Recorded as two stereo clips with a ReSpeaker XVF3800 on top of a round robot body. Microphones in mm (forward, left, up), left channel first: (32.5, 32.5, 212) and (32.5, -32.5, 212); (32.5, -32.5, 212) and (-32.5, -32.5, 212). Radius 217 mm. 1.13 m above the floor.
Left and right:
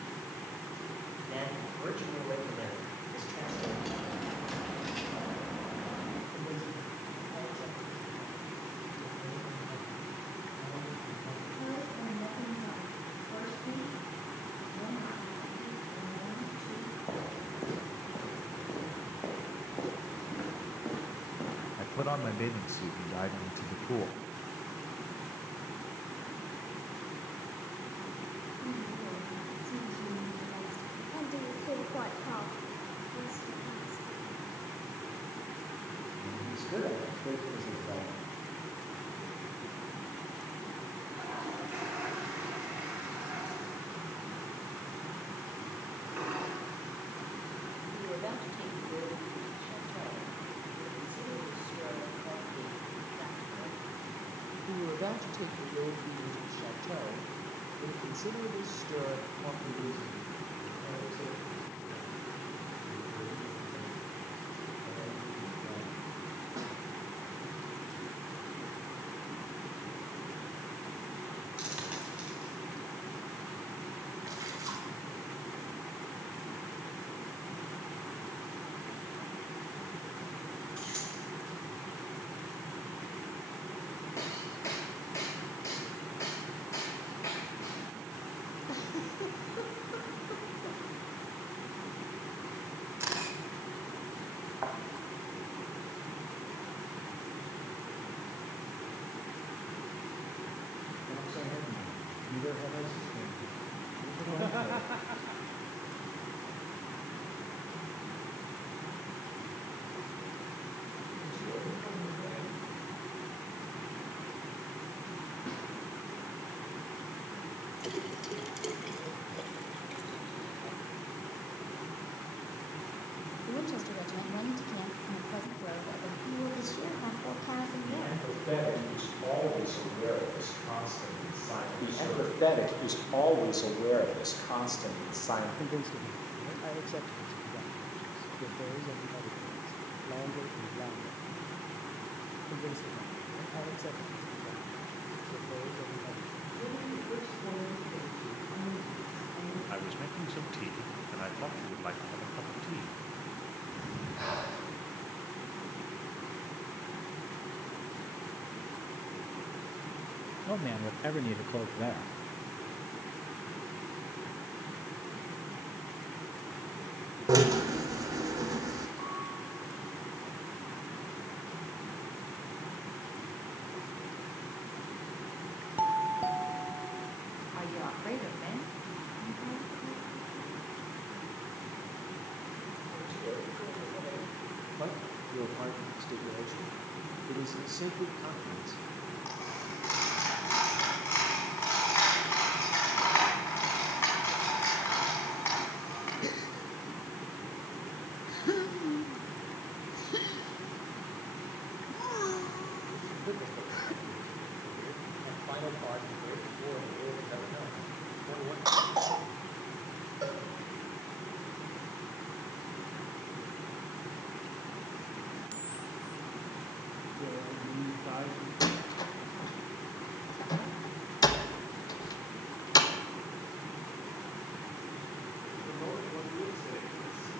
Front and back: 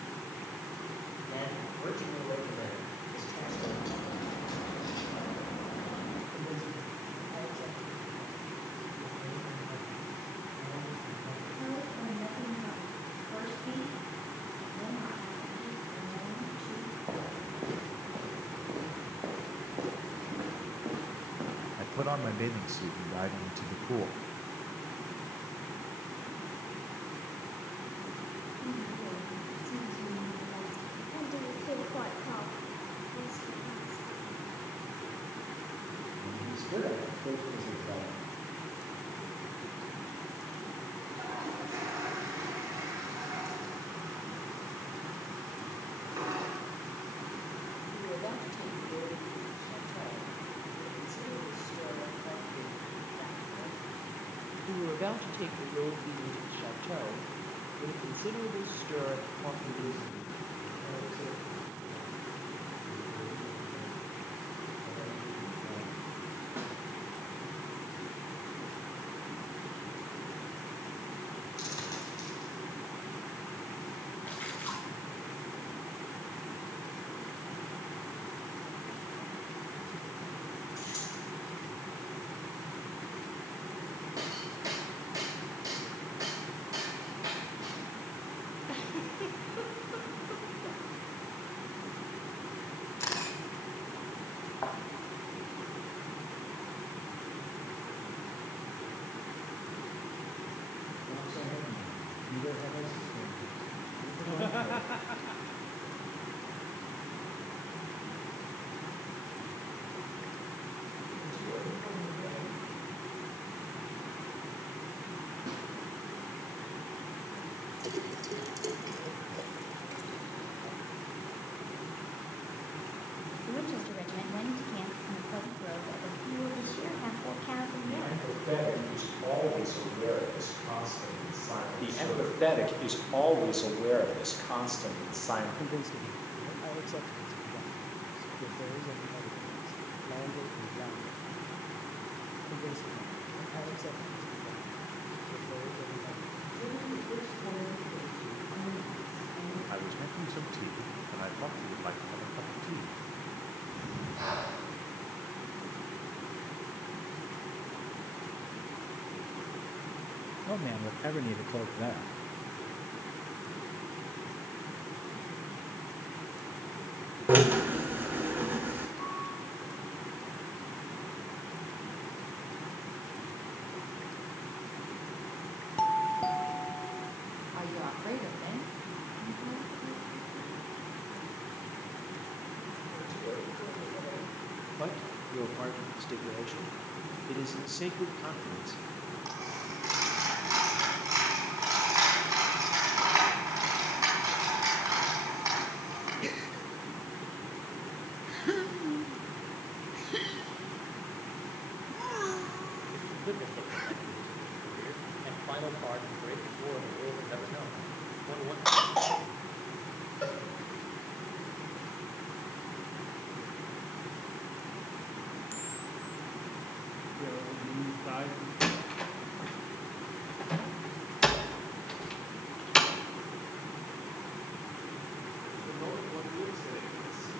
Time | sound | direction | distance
1.3 | a man speaking | 20° right | 6 m
3.4 | a dropped coin | straight ahead | 0.6 m
6.3 | a man speaking | 175° right | 7 m
11.4 | a woman speaking | 100° left | 3.5 m
17.1 | footsteps | 135° left | 3.5 m
21.8 | a man speaking | 140° left | 0.8 m
28.6 | a woman speaking | 40° right | 3.5 m
31.1 | a woman speaking | 40° left | 2 m
36.2 | a man speaking | straight behind | 2.5 m
41.1 | a toilet flushing | 160° right | 4.5 m
47.9 | a woman speaking | 25° right | 3 m
54.7 | a woman speaking | 120° right | 1.4 m
59.6 | a man speaking | 15° left | 6.5 m
66.6 | a snare drum | 130° right | 2.5 m
71.6 | a dropped coin | 20° right | 2.5 m
74.3 | a splash | 60° right | 0.9 m
80.8 | keys jangling | 15° left | 7 m
84.2 | hammering | 140° left | 0.7 m
88.7 | a giggle | 70° left | 1.7 m
93.0 | a camera shutter | 40° right | 2.5 m
94.6 | a thud | 40° right | 1.4 m
101.1 | a man speaking | 20° left | 1.8 m
104.2 | laughter | 55° right | 1.1 m
111.1 | a man speaking | 170° right | 7.5 m
115.5 | a snare drum | 160° left | 2 m
117.8 | a splash | 170° right | 1.5 m
123.5 | a woman speaking | 70° left | 1.5 m
126.2 | a woman speaking | 65° left | 1.8 m
127.8 | a man speaking | 155° left | 10 m
131.8 | a man speaking | 85° left | 2.5 m
135.6 | a man speaking | 20° left | 0.8 m
142.5 | a man speaking | 40° left | 1.5 m
146.5 | a woman speaking | 30° left | 5.5 m
149.7 | a man speaking | 175° left | 1.5 m
153.7 | breathing | straight behind | 8 m
160.5 | a man speaking | 40° left | 0.7 m
167.3 | a drill | 120° right | 1.2 m
169.0 | a piano | 30° left | 8.5 m
175.8 | a doorbell | 60° right | 0.8 m
177.6 | a woman speaking | 155° left | 2 m
182.9 | a man speaking | 20° right | 6.5 m
184.8 | a man speaking | 85° right | 1.8 m
189.2 | a dropped coin | 145° left | 4 m
196.2 | a gasp | 95° left | 0.5 m
202.9 | a man speaking | 125° right | 1.8 m
208.7 | a cough | 85° right | 0.8 m
210.2 | a cowbell | 65° right | 1.6 m
215.5 | a camera shutter | 30° left | 0.8 m
217.2 | a woman speaking | 105° right | 2.5 m
218.6 | a door slam | 80° left | 1.3 m
225.5 | a man speaking | 145° left | 4.5 m